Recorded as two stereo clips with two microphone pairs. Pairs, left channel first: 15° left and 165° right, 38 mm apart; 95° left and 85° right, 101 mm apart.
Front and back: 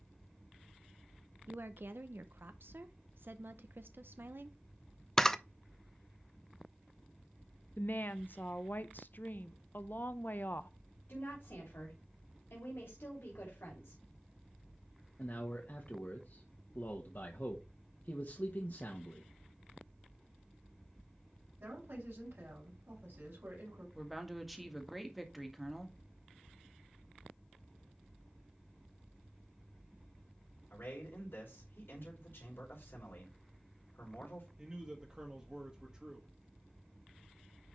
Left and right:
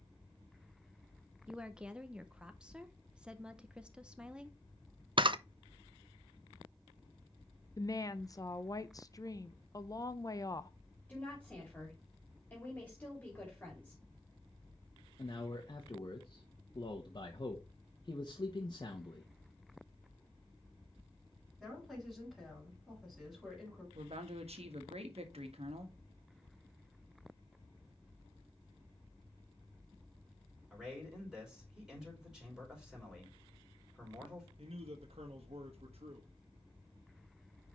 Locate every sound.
1.5 s a woman speaking: 165° right, 0.5 m
5.2 s a camera shutter: 60° right, 0.5 m
7.8 s a woman speaking: 45° left, 0.7 m
11.1 s a woman speaking: 20° left, 2.5 m
15.2 s a man speaking: 50° left, 1.1 m
21.6 s a woman speaking: 170° right, 5 m
23.9 s a woman speaking: 75° right, 1.6 m
30.7 s a man speaking: straight ahead, 4 m
34.6 s a man speaking: 90° right, 1.4 m